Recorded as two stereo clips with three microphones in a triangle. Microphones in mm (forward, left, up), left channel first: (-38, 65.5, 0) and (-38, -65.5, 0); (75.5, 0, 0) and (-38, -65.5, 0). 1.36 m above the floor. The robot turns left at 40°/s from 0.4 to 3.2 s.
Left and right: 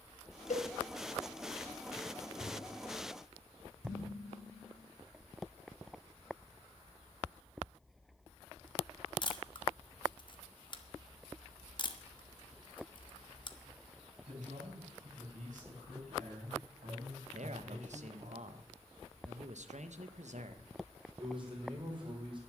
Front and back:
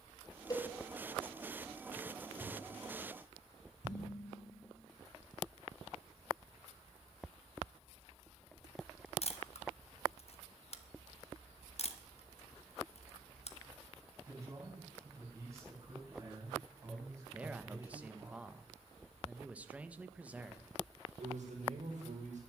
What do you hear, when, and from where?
0.5 s a cowbell: 90° left, 1.9 m; by 0.7 s 80° left, 1.9 m
2.4 s a microwave: 50° right, 9.5 m
3.8 s dishes clattering: 155° right, 5.5 m
9.2 s a camera shutter: 45° left, 1.2 m
14.3 s a man speaking: 85° right, 9 m
17.3 s a man speaking: 70° right, 1.1 m
21.2 s a man speaking: 140° right, 6 m